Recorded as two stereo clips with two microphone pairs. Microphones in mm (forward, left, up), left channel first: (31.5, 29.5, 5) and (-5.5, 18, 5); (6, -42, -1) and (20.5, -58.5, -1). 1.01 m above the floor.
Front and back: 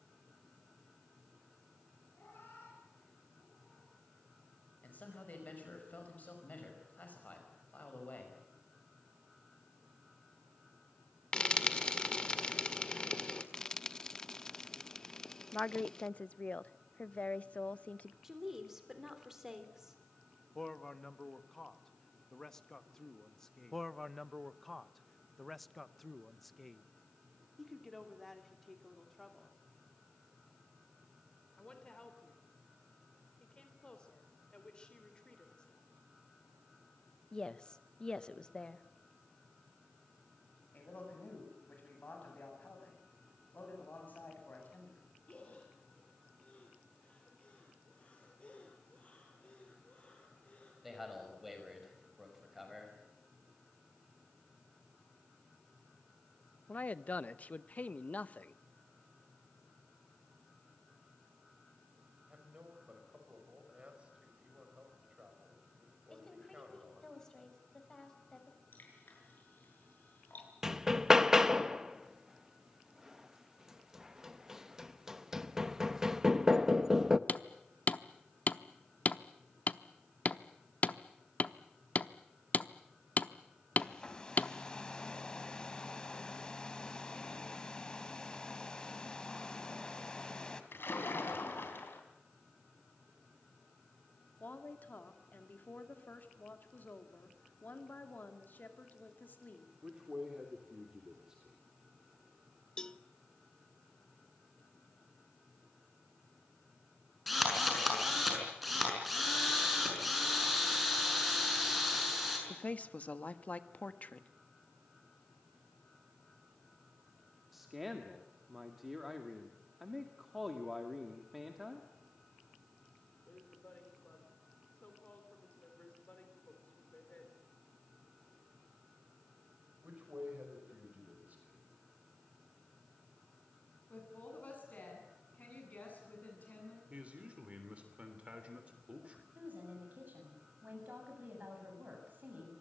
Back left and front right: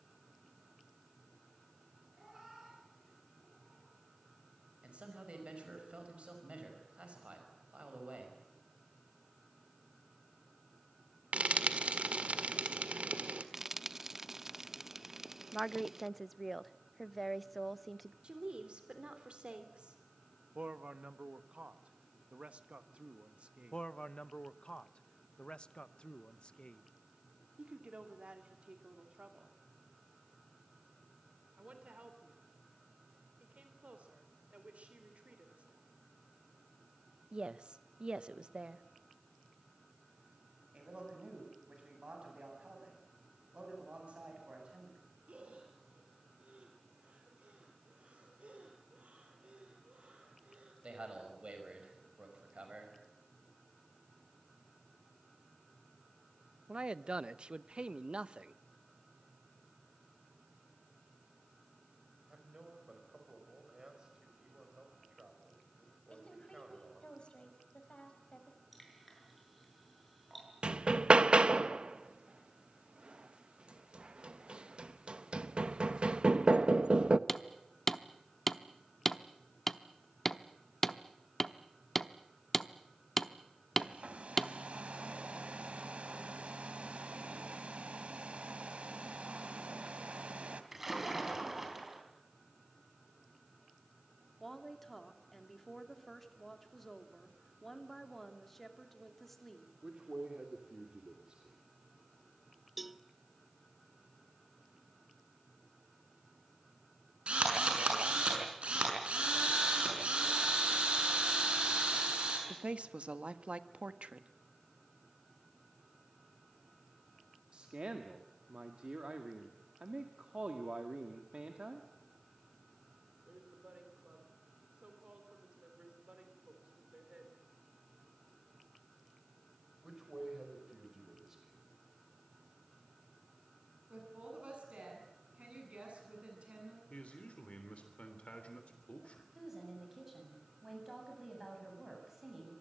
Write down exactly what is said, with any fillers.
And somehow the adventurer felt himself measured, pacified, filed away. Marguerite's senses reeled. Her very soul seemed to... She leaves, but not forsakes. Four of our number were caught. The rest got through unscathed. Four of our number were caught. The rest got through unscathed. You could get over that if you take a little trouble. I went to help you. He came closer, at which she retreated. Yes, yes, it was there. A little canoe, which we bought of the alcalde, floated alongside for a tender. They huddled, wavered, worked for cover. When I had done it, he would pay me nothing. I know the couple won't ask to anyone else to travel. It's incredibly illustrates the fact that the... While they talked, and before the first watch was over, one by one the shepherds went to sleep. Which way had the fugitives gone? The face was a lifelike portrait. Scandal, my dear Irene. I may call you Irene, mayn't I? There's the budding club, so called from its members, budding folks with their heads. Which way had it been fugitives? With both of us dead, can you guess within ten minutes? He is usually in Miss Plantagenet's poultry. Susan in the kitchen went doggedly about her work, singing.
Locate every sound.
2.1 s a cat meowing: 20° left, 8.5 m
4.8 s a man speaking: 25° right, 5.5 m
11.3 s frying: 45° right, 1.8 m
13.5 s frying: 25° right, 0.5 m
15.5 s a woman speaking: 35° left, 0.5 m
18.2 s a woman speaking: 85° right, 3.5 m
20.6 s a man speaking: 55° right, 1.4 m
23.7 s a man speaking: 100° left, 0.8 m
27.6 s a woman speaking: 70° right, 3 m
31.6 s a woman speaking: 50° right, 3.5 m
37.3 s a woman speaking: 40° right, 1.0 m
40.7 s a man speaking: 20° right, 9 m
45.3 s breathing: 35° right, 4.5 m
50.8 s a man speaking: 75° right, 5.5 m
56.7 s a man speaking: 20° right, 0.8 m
62.3 s a man speaking: 105° right, 6 m
66.1 s a woman speaking: 90° left, 5 m
68.7 s dripping: 40° left, 7.5 m
70.6 s hammering: 85° right, 0.7 m
77.3 s hammering: 50° left, 0.8 m
83.8 s a hair dryer: 50° right, 2 m
90.7 s a splash: 25° left, 3.5 m
94.4 s a woman speaking: 50° left, 2.5 m
99.8 s a man speaking: 90° right, 3.5 m
102.8 s a cowbell: 20° left, 0.6 m
107.3 s a drill: 75° right, 6.5 m
112.5 s a woman speaking: 30° right, 1.3 m
117.5 s a man speaking: 75° right, 1.8 m
123.3 s a woman speaking: 25° right, 4 m
129.8 s a man speaking: 120° right, 6 m
133.9 s a woman speaking: 25° right, 8.5 m
136.9 s a man speaking: 145° left, 3.5 m
139.3 s a woman speaking: 125° right, 8 m